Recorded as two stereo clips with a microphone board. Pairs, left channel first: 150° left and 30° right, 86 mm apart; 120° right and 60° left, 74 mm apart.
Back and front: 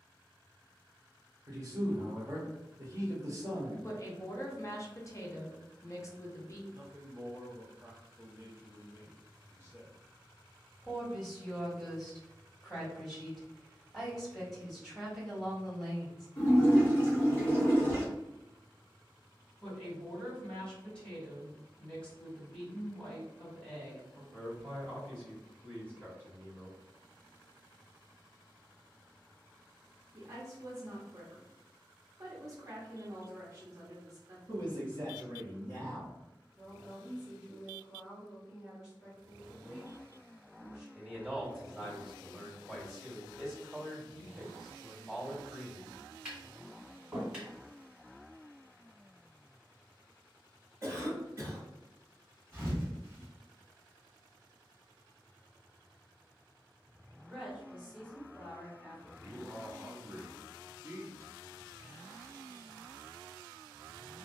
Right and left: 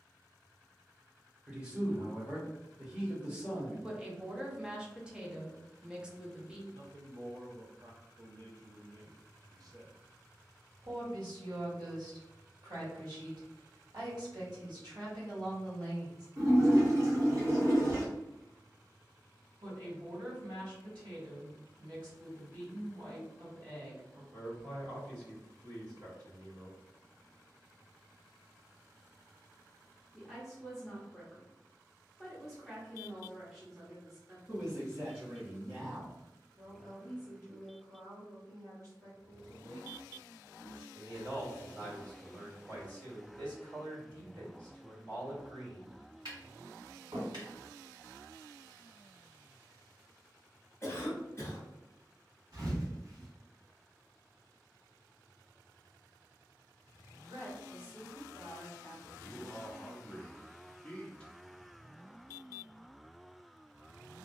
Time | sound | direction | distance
1.5 | a man speaking | 10° right | 1.0 m
3.8 | a woman speaking | 130° left | 0.6 m
6.7 | a man speaking | 30° left | 0.7 m
10.8 | a woman speaking | 60° left | 1.5 m
16.4 | a splash | 85° left | 1.4 m
19.6 | a woman speaking | 70° left | 1.6 m
24.3 | a man speaking | 35° left | 1.5 m
30.1 | a woman speaking | 25° right | 0.6 m
34.5 | a man speaking | 5° right | 1.3 m
36.6 | a woman speaking | 45° left | 1.0 m
41.0 | a man speaking | 55° left | 1.7 m
46.2 | tapping | 50° left | 2.0 m
50.8 | a cough | 80° right | 0.8 m
52.5 | a thud | 35° left | 1.2 m
57.3 | a woman speaking | 55° left | 1.6 m
59.2 | a man speaking | 55° right | 0.6 m